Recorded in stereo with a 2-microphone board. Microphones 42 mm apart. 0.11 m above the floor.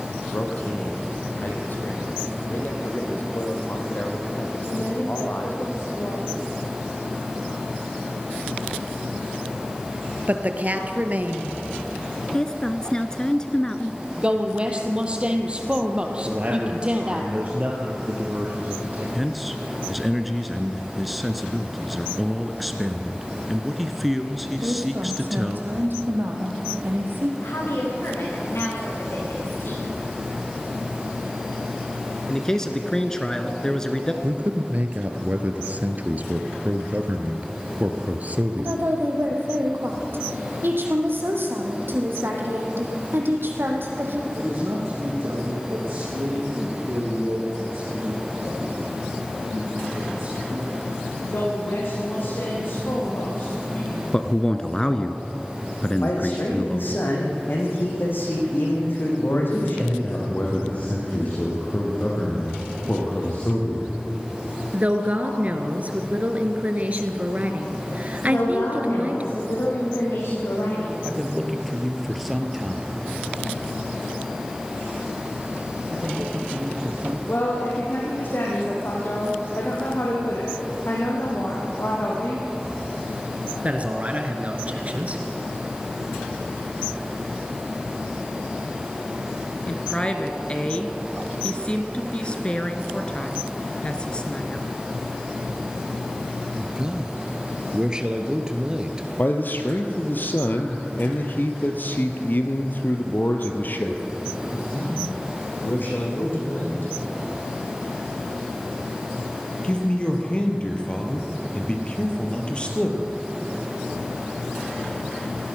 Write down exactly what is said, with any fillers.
But the cat remained. His thoughts now turned to the mountain. Going west, the Mustang was foremost. You can tell that. There's nothing for the verses. Hence, his energies and his sensibilities are all expanded. And what he feels, he his seeks to tell. How the impermanent matter In the case of the Crane trial, there was a reduction. We couldn't make out whether the sentries were pro-government or pro-Soviet. Although they were very quiet, each one was so silent to his vacuum, and each felt that he did not. But who won't allow you, but in the priest who will. And keep it secret even through wars of shame. Whether the sentries were pro-government or pro-Soviet. Though God knows, with little inclination for writing, I think it might. I've been looking for you for some time. Well, if you can't understand me, I don't know how to put it. I know no more. I'll help you. That is all right. I have no objections. In private, A, he seemed to be sparing for time as he smiled. Where shall I go tonight? By the strength of the sun and the heat that seep even through the boards of the ship. Where shall I go tonight? Give me your hand, dear father, and be careful not to slip.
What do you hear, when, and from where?
0.3 s a man speaking: 50° left (ahead or behind), 4 m
4.7 s a woman speaking: 65° left (ahead or behind), 4.5 m
10.3 s a woman speaking: 40° right (ahead or behind), 2.0 m
12.3 s a woman speaking: 15° left (ahead or behind), 1.2 m
14.2 s a woman speaking: 25° right (ahead or behind), 3 m
16.2 s a man speaking: 35° right (ahead or behind), 2.5 m
19.1 s a man speaking: centre (ahead or behind), 1.4 m
24.6 s a woman speaking: 50° right (ahead or behind), 4 m
27.4 s a woman speaking: 75° left (ahead or behind), 9.5 m
32.3 s a man speaking: 15° left (ahead or behind), 1.8 m
34.2 s a man speaking: 40° right (ahead or behind), 1.9 m
38.6 s a woman speaking: 60° right (ahead or behind), 4.5 m
44.3 s a man speaking: 60° right (ahead or behind), 7.5 m
51.3 s a woman speaking: 60° left (ahead or behind), 6.5 m
54.1 s a man speaking: 20° left (ahead or behind), 1.1 m
56.0 s a man speaking: 55° left (ahead or behind), 6 m
59.3 s a man speaking: 35° left (ahead or behind), 5 m
64.7 s a woman speaking: 35° right (ahead or behind), 2 m
68.2 s a woman speaking: 80° left, 6.5 m
71.0 s a man speaking: 5° right (ahead or behind), 2.5 m
75.9 s a man speaking: 25° right (ahead or behind), 1.9 m
77.3 s a woman speaking: 55° left (ahead or behind), 5 m
83.6 s a man speaking: 35° right (ahead or behind), 2 m
89.7 s a woman speaking: 25° left (ahead or behind), 1.8 m
96.6 s a man speaking: 20° right (ahead or behind), 2.0 m
99.2 s a man speaking: 50° left (ahead or behind), 2.5 m
104.5 s a man speaking: 50° left (ahead or behind), 6.5 m
109.6 s a man speaking: 25° left (ahead or behind), 3 m